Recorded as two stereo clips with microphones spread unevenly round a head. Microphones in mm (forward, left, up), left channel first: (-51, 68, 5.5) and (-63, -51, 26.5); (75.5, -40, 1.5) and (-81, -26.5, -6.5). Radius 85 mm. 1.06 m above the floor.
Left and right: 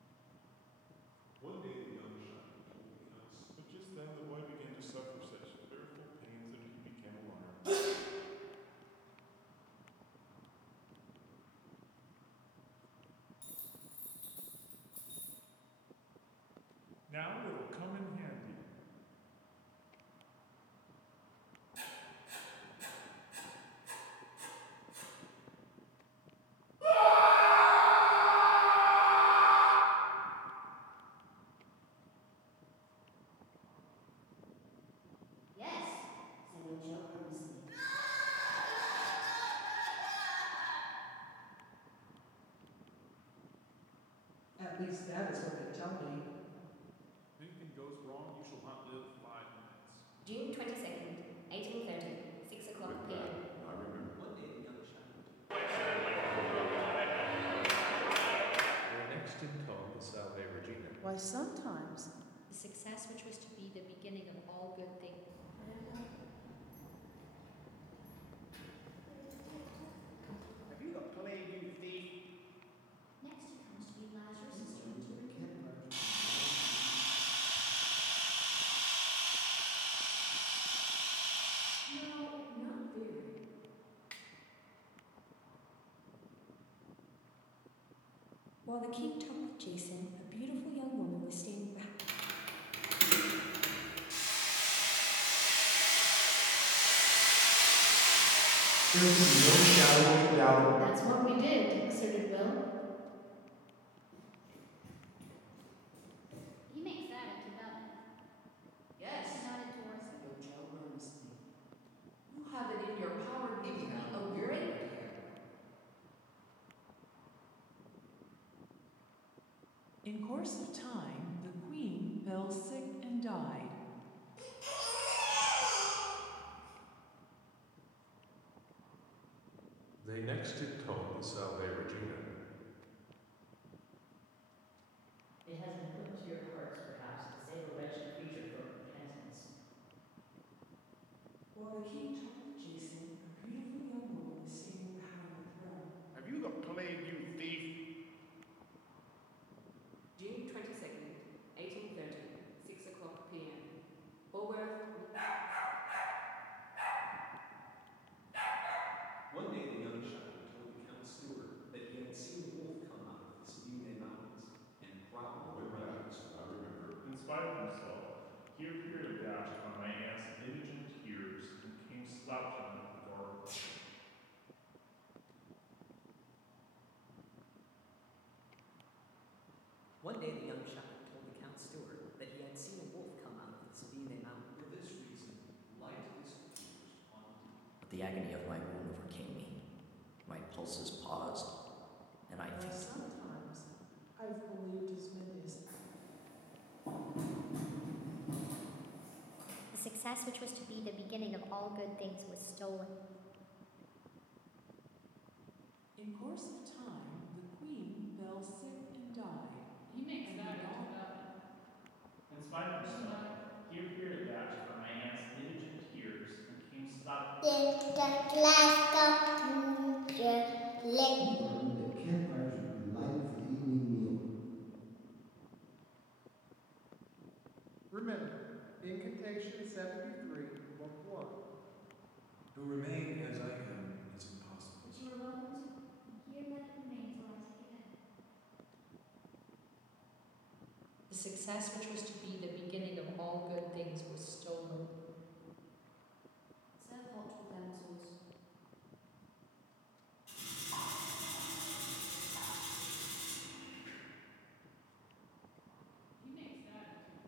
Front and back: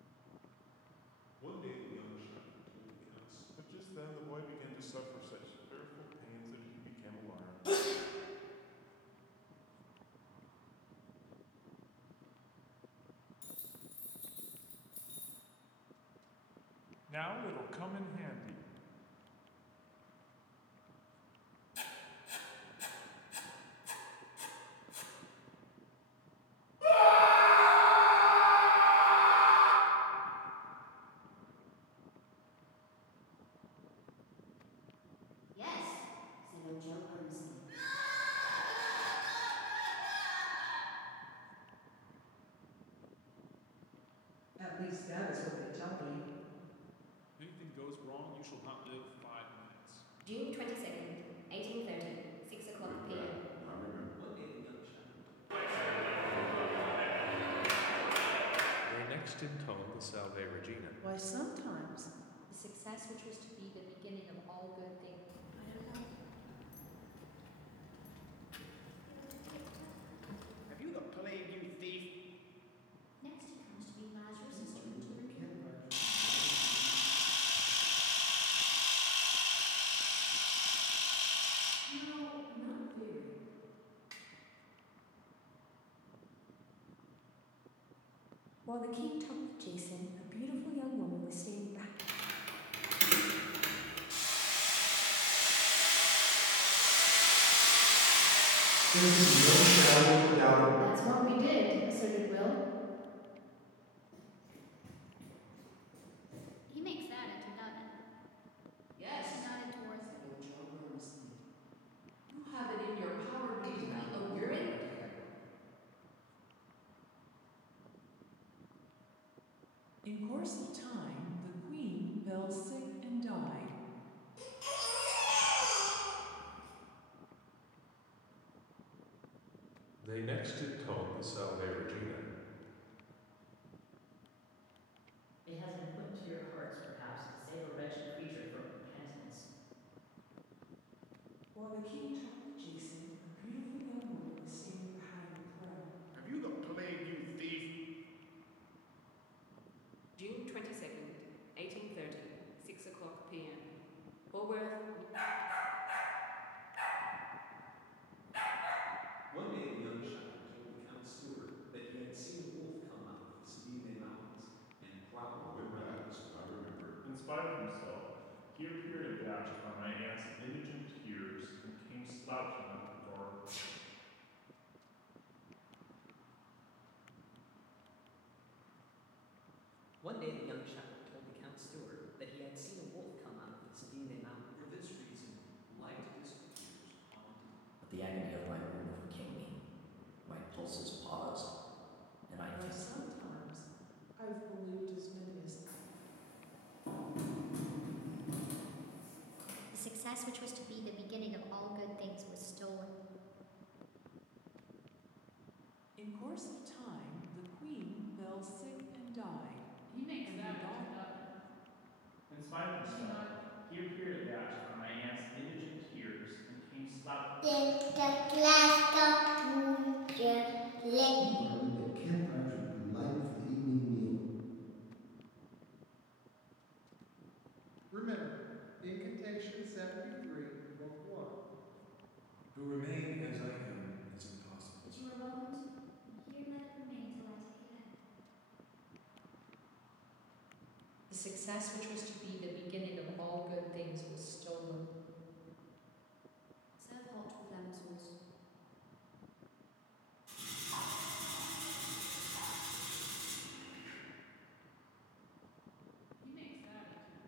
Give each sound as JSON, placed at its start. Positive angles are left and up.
{"t": 1.4, "sound": "a man speaking", "azimuth_deg": -10, "distance_m": 0.9}
{"t": 3.6, "sound": "a man speaking", "azimuth_deg": -65, "distance_m": 0.7}
{"t": 7.7, "sound": "a sneeze", "azimuth_deg": -50, "distance_m": 0.7}
{"t": 13.4, "sound": "keys jangling", "azimuth_deg": 50, "distance_m": 1.2}
{"t": 17.1, "sound": "a man speaking", "azimuth_deg": -95, "distance_m": 0.7}
{"t": 21.8, "sound": "writing", "azimuth_deg": -45, "distance_m": 0.8}
{"t": 26.8, "sound": "a scream", "azimuth_deg": 35, "distance_m": 1.5}
{"t": 35.6, "sound": "a woman speaking", "azimuth_deg": -5, "distance_m": 0.8}
{"t": 37.7, "sound": "crying", "azimuth_deg": -160, "distance_m": 1.6}
{"t": 44.6, "sound": "a woman speaking", "azimuth_deg": 125, "distance_m": 0.9}
{"t": 47.4, "sound": "a man speaking", "azimuth_deg": -15, "distance_m": 0.5}
{"t": 50.3, "sound": "a woman speaking", "azimuth_deg": -150, "distance_m": 1.3}
{"t": 52.8, "sound": "a man speaking", "azimuth_deg": 155, "distance_m": 1.3}
{"t": 54.2, "sound": "a man speaking", "azimuth_deg": -160, "distance_m": 1.7}
{"t": 55.5, "sound": "a clap", "azimuth_deg": 180, "distance_m": 0.9}
{"t": 58.8, "sound": "a man speaking", "azimuth_deg": -45, "distance_m": 0.5}
{"t": 61.0, "sound": "a woman speaking", "azimuth_deg": -160, "distance_m": 0.6}
{"t": 62.5, "sound": "a woman speaking", "azimuth_deg": 105, "distance_m": 0.6}
{"t": 65.3, "sound": "a child speaking", "azimuth_deg": 15, "distance_m": 0.6}
{"t": 70.7, "sound": "a man speaking", "azimuth_deg": 20, "distance_m": 0.6}
{"t": 73.2, "sound": "a woman speaking", "azimuth_deg": 40, "distance_m": 1.2}
{"t": 74.5, "sound": "a man speaking", "azimuth_deg": 100, "distance_m": 1.0}
{"t": 75.9, "sound": "a camera shutter", "azimuth_deg": -30, "distance_m": 0.9}
{"t": 81.9, "sound": "a woman speaking", "azimuth_deg": 150, "distance_m": 1.9}
{"t": 84.1, "sound": "a snare drum", "azimuth_deg": 130, "distance_m": 0.6}
{"t": 88.7, "sound": "a woman speaking", "azimuth_deg": 70, "distance_m": 0.6}
{"t": 92.0, "sound": "typing on a keyboard", "azimuth_deg": -135, "distance_m": 0.7}
{"t": 94.1, "sound": "hammering", "azimuth_deg": 55, "distance_m": 1.6}
{"t": 98.9, "sound": "a man speaking", "azimuth_deg": -175, "distance_m": 1.5}
{"t": 100.8, "sound": "a woman speaking", "azimuth_deg": 100, "distance_m": 1.3}
{"t": 104.1, "sound": "running footsteps", "azimuth_deg": 35, "distance_m": 1.2}
{"t": 106.7, "sound": "a woman speaking", "azimuth_deg": -5, "distance_m": 0.8}
{"t": 109.0, "sound": "a woman speaking", "azimuth_deg": -165, "distance_m": 1.8}
{"t": 113.6, "sound": "a man speaking", "azimuth_deg": 70, "distance_m": 1.1}
{"t": 120.0, "sound": "a woman speaking", "azimuth_deg": 160, "distance_m": 0.8}
{"t": 124.4, "sound": "a baby crying", "azimuth_deg": 35, "distance_m": 1.2}
{"t": 130.0, "sound": "a man speaking", "azimuth_deg": -145, "distance_m": 0.9}
{"t": 135.5, "sound": "a man speaking", "azimuth_deg": 5, "distance_m": 1.2}
{"t": 141.6, "sound": "a woman speaking", "azimuth_deg": 70, "distance_m": 1.5}
{"t": 146.2, "sound": "a man speaking", "azimuth_deg": 160, "distance_m": 0.8}
{"t": 150.2, "sound": "a woman speaking", "azimuth_deg": -30, "distance_m": 0.8}
{"t": 155.1, "sound": "a dog barking", "azimuth_deg": 30, "distance_m": 1.8}
{"t": 159.3, "sound": "a man speaking", "azimuth_deg": 160, "distance_m": 1.5}
{"t": 165.4, "sound": "a man speaking", "azimuth_deg": 30, "distance_m": 1.8}
{"t": 167.0, "sound": "a man speaking", "azimuth_deg": 55, "distance_m": 1.6}
{"t": 173.4, "sound": "a gunshot", "azimuth_deg": 95, "distance_m": 2.0}
{"t": 180.0, "sound": "a man speaking", "azimuth_deg": 100, "distance_m": 0.6}
{"t": 184.6, "sound": "a man speaking", "azimuth_deg": 30, "distance_m": 1.6}
{"t": 186.5, "sound": "scissors", "azimuth_deg": 155, "distance_m": 1.5}
{"t": 187.8, "sound": "a man speaking", "azimuth_deg": 155, "distance_m": 0.7}
{"t": 192.5, "sound": "a woman speaking", "azimuth_deg": -165, "distance_m": 1.3}
{"t": 195.7, "sound": "knocking", "azimuth_deg": 30, "distance_m": 1.5}
{"t": 199.7, "sound": "a woman speaking", "azimuth_deg": 160, "distance_m": 0.6}
{"t": 206.0, "sound": "a woman speaking", "azimuth_deg": -105, "distance_m": 0.7}
{"t": 209.9, "sound": "a woman speaking", "azimuth_deg": 125, "distance_m": 1.6}
{"t": 212.3, "sound": "a man speaking", "azimuth_deg": 65, "distance_m": 1.6}
{"t": 217.4, "sound": "singing", "azimuth_deg": 145, "distance_m": 0.7}
{"t": 221.2, "sound": "a man speaking", "azimuth_deg": -15, "distance_m": 1.7}
{"t": 227.9, "sound": "a woman speaking", "azimuth_deg": -170, "distance_m": 0.9}
{"t": 232.6, "sound": "a man speaking", "azimuth_deg": -160, "distance_m": 1.7}
{"t": 234.8, "sound": "a woman speaking", "azimuth_deg": -10, "distance_m": 1.9}
{"t": 241.1, "sound": "a woman speaking", "azimuth_deg": -150, "distance_m": 1.1}
{"t": 246.8, "sound": "a woman speaking", "azimuth_deg": 20, "distance_m": 1.0}
{"t": 250.3, "sound": "cutlery clinking", "azimuth_deg": 115, "distance_m": 1.8}
{"t": 256.2, "sound": "a woman speaking", "azimuth_deg": 40, "distance_m": 1.6}